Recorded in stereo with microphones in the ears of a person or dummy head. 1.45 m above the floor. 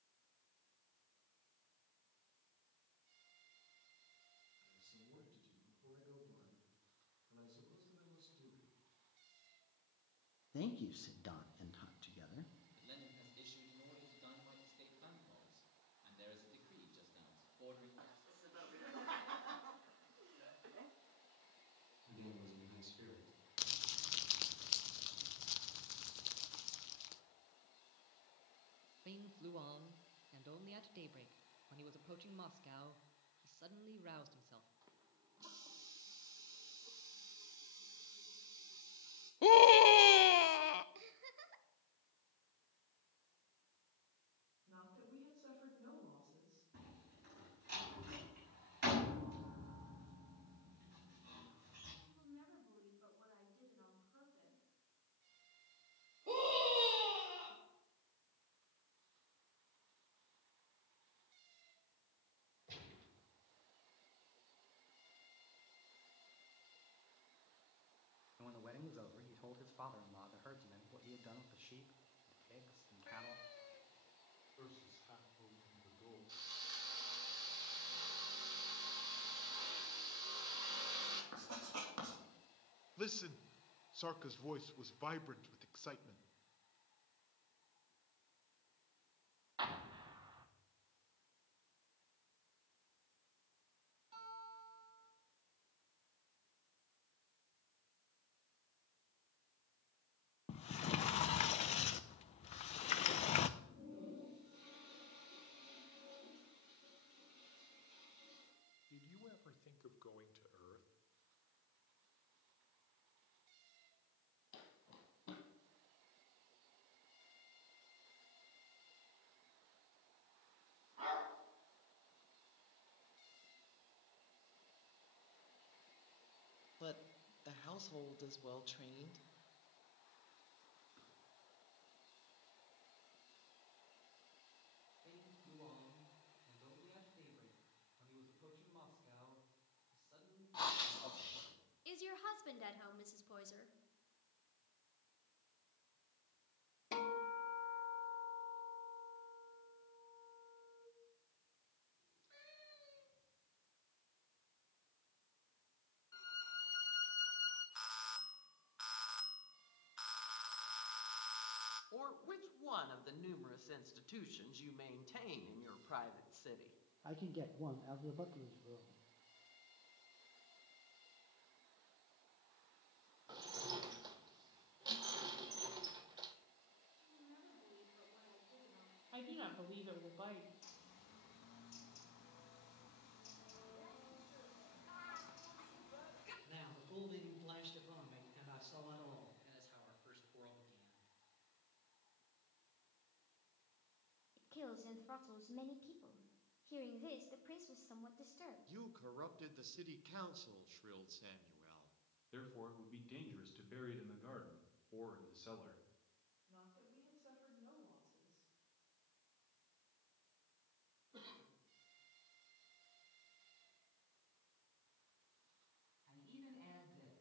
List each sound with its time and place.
4.6 s a man speaking: 85° right, 5 m
10.5 s a man speaking: 60° left (ahead or behind), 0.8 m
12.8 s a man speaking: 50° right (ahead or behind), 3 m
18.0 s laughter: 65° right (ahead or behind), 0.6 m
22.1 s a man speaking: 80° right, 4 m
23.6 s crumpling: 70° left (ahead or behind), 0.8 m
29.1 s a man speaking: 45° right (ahead or behind), 0.6 m
34.8 s a running tap: 20° right (ahead or behind), 0.9 m
39.4 s a scream: 60° left (ahead or behind), 0.6 m
41.0 s a giggle: 60° right (ahead or behind), 0.7 m
44.7 s a woman speaking: 60° right (ahead or behind), 4.5 m
46.7 s a door slam: 55° right (ahead or behind), 7 m
52.0 s a woman speaking: 85° right, 3.5 m
56.3 s a scream: 40° right (ahead or behind), 5 m
62.7 s a gunshot: 40° right (ahead or behind), 6 m
68.4 s a man speaking: 5° right (ahead or behind), 0.9 m
72.8 s a cat meowing: 45° left (ahead or behind), 1.4 m
74.6 s a man speaking: 15° left (ahead or behind), 4 m
76.3 s sawing: 20° right (ahead or behind), 2.5 m
81.3 s writing: 85° right, 2.5 m
83.0 s a man speaking: 5° left (ahead or behind), 0.8 m
89.6 s an explosion: 25° right (ahead or behind), 0.7 m
94.1 s a guitar: 30° right (ahead or behind), 4.5 m
100.5 s a sliding door: 35° left (ahead or behind), 0.6 m
103.6 s a toilet flushing: 45° right (ahead or behind), 5.5 m
108.9 s a man speaking: 70° left (ahead or behind), 1.2 m
114.5 s footsteps: 60° left (ahead or behind), 2.5 m
121.0 s a dog barking: 40° right (ahead or behind), 5 m
126.8 s a woman speaking: 35° left (ahead or behind), 1.1 m
131.0 s a drawer: 55° right (ahead or behind), 7 m
135.0 s a man speaking: 25° right (ahead or behind), 4.5 m
140.5 s breathing: 25° left (ahead or behind), 2 m
141.8 s a woman speaking: 75° left (ahead or behind), 1.3 m
146.9 s a guitar: 45° left (ahead or behind), 3 m
152.0 s a cat meowing: 55° right (ahead or behind), 6 m
156.1 s a violin: 20° left (ahead or behind), 0.9 m
157.8 s a doorbell: centre (ahead or behind), 0.6 m
161.9 s a woman speaking: 80° left, 1.4 m
167.0 s a man speaking: 20° right (ahead or behind), 0.6 m
173.3 s dishes clattering: 25° right (ahead or behind), 0.6 m
177.0 s a woman speaking: 55° right (ahead or behind), 5.5 m
179.1 s a woman speaking: 25° right (ahead or behind), 1.7 m
180.6 s a bird: 55° left (ahead or behind), 1.8 m
186.4 s a man speaking: 35° right (ahead or behind), 3.5 m
189.4 s a man speaking: 55° right (ahead or behind), 3 m
194.4 s a woman speaking: 15° left (ahead or behind), 2 m
198.7 s a man speaking: 70° right (ahead or behind), 1.0 m
202.3 s a man speaking: 5° left (ahead or behind), 1.7 m
206.5 s a woman speaking: 45° right (ahead or behind), 6 m
211.1 s a cough: 20° right (ahead or behind), 2.5 m
216.1 s a man speaking: 60° right (ahead or behind), 7 m